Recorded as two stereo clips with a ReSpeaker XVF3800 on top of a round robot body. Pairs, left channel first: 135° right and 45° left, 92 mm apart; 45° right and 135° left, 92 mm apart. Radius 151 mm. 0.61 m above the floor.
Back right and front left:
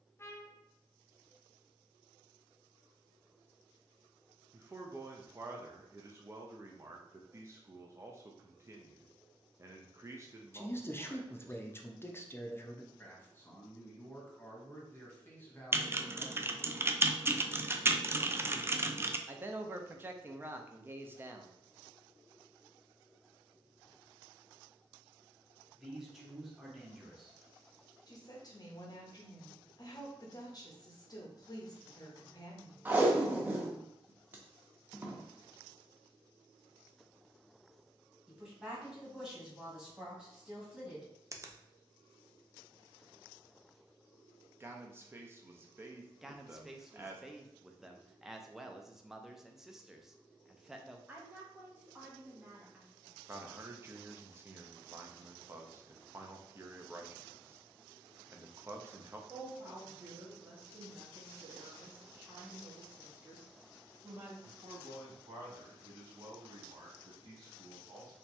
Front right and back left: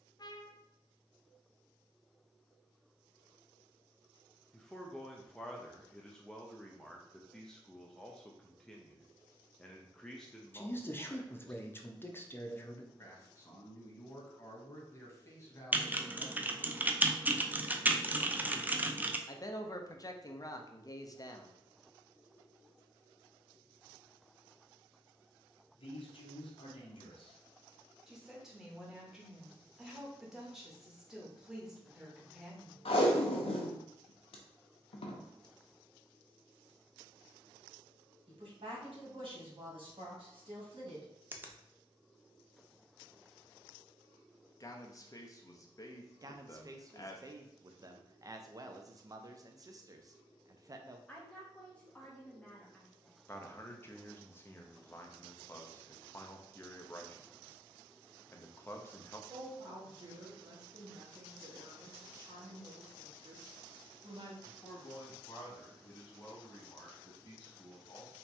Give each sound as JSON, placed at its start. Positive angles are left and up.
{"t": 0.2, "sound": "a trumpet", "azimuth_deg": -80, "distance_m": 0.5}
{"t": 4.5, "sound": "a man speaking", "azimuth_deg": 35, "distance_m": 0.7}
{"t": 10.5, "sound": "a man speaking", "azimuth_deg": -90, "distance_m": 0.7}
{"t": 13.0, "sound": "a man speaking", "azimuth_deg": -80, "distance_m": 1.4}
{"t": 15.7, "sound": "typing on a keyboard", "azimuth_deg": 80, "distance_m": 0.5}
{"t": 19.3, "sound": "a man speaking", "azimuth_deg": -15, "distance_m": 0.7}
{"t": 25.8, "sound": "a man speaking", "azimuth_deg": -40, "distance_m": 1.2}
{"t": 28.1, "sound": "a woman speaking", "azimuth_deg": -145, "distance_m": 1.1}
{"t": 32.9, "sound": "tape being pulled", "azimuth_deg": -30, "distance_m": 0.5}
{"t": 38.3, "sound": "a woman speaking", "azimuth_deg": 125, "distance_m": 2.0}
{"t": 41.3, "sound": "a finger snap", "azimuth_deg": 80, "distance_m": 0.7}
{"t": 44.6, "sound": "a man speaking", "azimuth_deg": -10, "distance_m": 0.7}
{"t": 46.2, "sound": "a man speaking", "azimuth_deg": 130, "distance_m": 0.6}
{"t": 51.1, "sound": "a woman speaking", "azimuth_deg": 10, "distance_m": 1.0}
{"t": 53.3, "sound": "a man speaking", "azimuth_deg": 0, "distance_m": 0.7}
{"t": 59.3, "sound": "a woman speaking", "azimuth_deg": 105, "distance_m": 1.6}
{"t": 64.4, "sound": "a man speaking", "azimuth_deg": 10, "distance_m": 1.3}